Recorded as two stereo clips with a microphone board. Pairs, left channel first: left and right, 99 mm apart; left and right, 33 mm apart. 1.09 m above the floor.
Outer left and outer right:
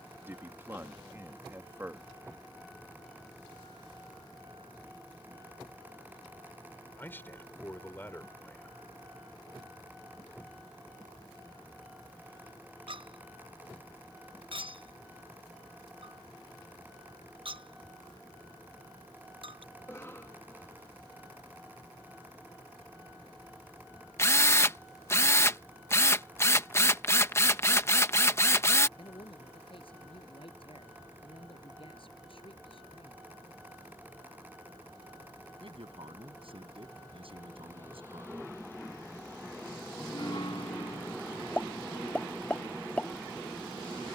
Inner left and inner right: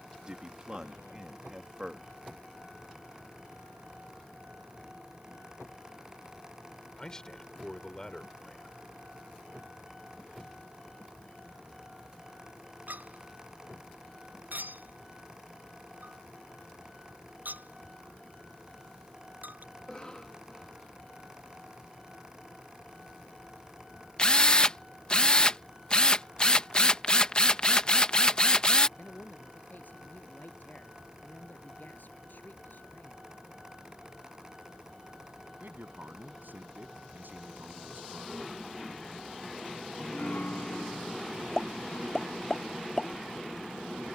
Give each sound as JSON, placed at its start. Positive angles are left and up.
{"t": 0.3, "sound": "a man speaking", "side_deg": -25}
{"t": 7.0, "sound": "a man speaking", "side_deg": 25}
{"t": 12.9, "sound": "a clink", "side_deg": -75}
{"t": 19.7, "sound": "a cough", "side_deg": 30}
{"t": 24.2, "sound": "a drill", "side_deg": 30}
{"t": 29.0, "sound": "a man speaking", "side_deg": 70}
{"t": 35.6, "sound": "a man speaking", "side_deg": -75}
{"t": 40.0, "sound": "a piano", "side_deg": 55}
{"t": 41.6, "sound": "a pop", "side_deg": 15}